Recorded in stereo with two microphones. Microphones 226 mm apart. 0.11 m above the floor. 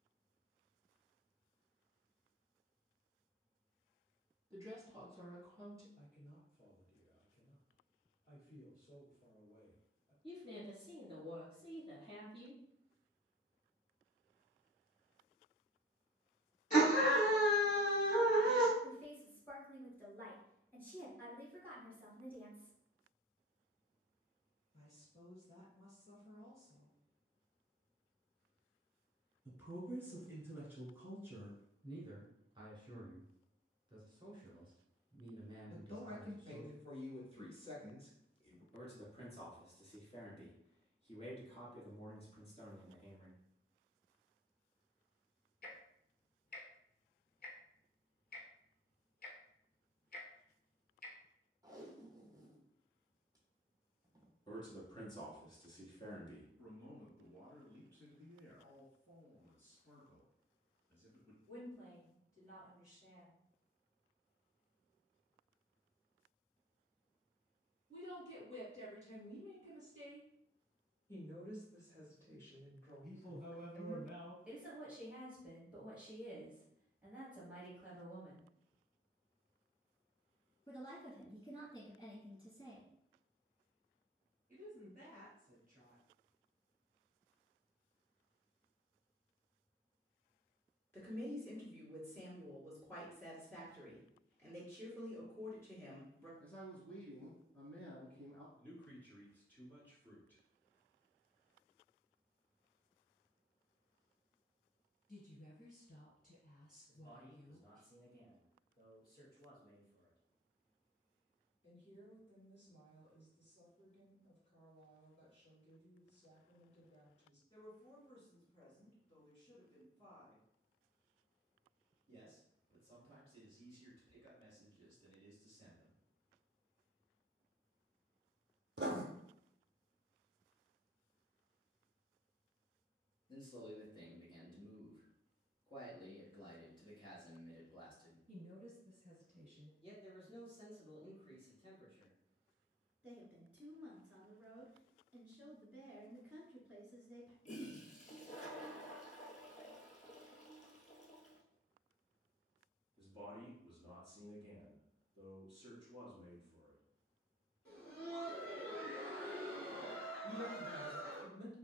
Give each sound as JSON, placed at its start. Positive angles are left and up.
{"t": 4.5, "sound": "a woman speaking", "side_deg": -15, "distance_m": 1.7}
{"t": 6.0, "sound": "a man speaking", "side_deg": 45, "distance_m": 1.6}
{"t": 10.2, "sound": "a woman speaking", "side_deg": 25, "distance_m": 1.5}
{"t": 16.7, "sound": "a scream", "side_deg": 35, "distance_m": 1.9}
{"t": 18.8, "sound": "a woman speaking", "side_deg": 10, "distance_m": 1.5}
{"t": 24.7, "sound": "a woman speaking", "side_deg": 30, "distance_m": 1.9}
{"t": 29.4, "sound": "a woman speaking", "side_deg": -10, "distance_m": 1.2}
{"t": 31.8, "sound": "a man speaking", "side_deg": -20, "distance_m": 1.2}
{"t": 35.7, "sound": "a man speaking", "side_deg": 25, "distance_m": 1.1}
{"t": 38.7, "sound": "a man speaking", "side_deg": 30, "distance_m": 1.5}
{"t": 45.6, "sound": "ticking", "side_deg": 45, "distance_m": 0.6}
{"t": 51.6, "sound": "tape being pulled", "side_deg": -15, "distance_m": 0.8}
{"t": 54.5, "sound": "a man speaking", "side_deg": 20, "distance_m": 1.2}
{"t": 56.6, "sound": "a man speaking", "side_deg": 10, "distance_m": 1.7}
{"t": 61.5, "sound": "a woman speaking", "side_deg": 15, "distance_m": 1.9}
{"t": 67.9, "sound": "a woman speaking", "side_deg": 30, "distance_m": 1.8}
{"t": 71.1, "sound": "a woman speaking", "side_deg": 10, "distance_m": 1.9}
{"t": 73.0, "sound": "a man speaking", "side_deg": -30, "distance_m": 1.4}
{"t": 74.5, "sound": "a woman speaking", "side_deg": -5, "distance_m": 1.6}
{"t": 80.7, "sound": "a woman speaking", "side_deg": 25, "distance_m": 1.4}
{"t": 84.5, "sound": "a woman speaking", "side_deg": -15, "distance_m": 1.4}
{"t": 90.9, "sound": "a woman speaking", "side_deg": 10, "distance_m": 1.6}
{"t": 96.4, "sound": "a man speaking", "side_deg": 10, "distance_m": 1.2}
{"t": 98.6, "sound": "a man speaking", "side_deg": 10, "distance_m": 1.1}
{"t": 105.1, "sound": "a woman speaking", "side_deg": 40, "distance_m": 1.7}
{"t": 106.9, "sound": "a man speaking", "side_deg": 45, "distance_m": 1.7}
{"t": 111.6, "sound": "a woman speaking", "side_deg": 30, "distance_m": 1.7}
{"t": 117.5, "sound": "a woman speaking", "side_deg": 25, "distance_m": 1.7}
{"t": 122.1, "sound": "a man speaking", "side_deg": 30, "distance_m": 1.9}
{"t": 128.8, "sound": "writing", "side_deg": -65, "distance_m": 0.6}
{"t": 133.3, "sound": "a man speaking", "side_deg": 20, "distance_m": 1.7}
{"t": 138.3, "sound": "a woman speaking", "side_deg": -35, "distance_m": 1.3}
{"t": 139.8, "sound": "a man speaking", "side_deg": 25, "distance_m": 1.6}
{"t": 143.0, "sound": "a woman speaking", "side_deg": -5, "distance_m": 1.1}
{"t": 147.4, "sound": "a toilet flushing", "side_deg": 35, "distance_m": 0.6}
{"t": 153.0, "sound": "a man speaking", "side_deg": 20, "distance_m": 1.6}
{"t": 157.7, "sound": "laughter", "side_deg": 5, "distance_m": 1.3}
{"t": 160.2, "sound": "a man speaking", "side_deg": 15, "distance_m": 1.8}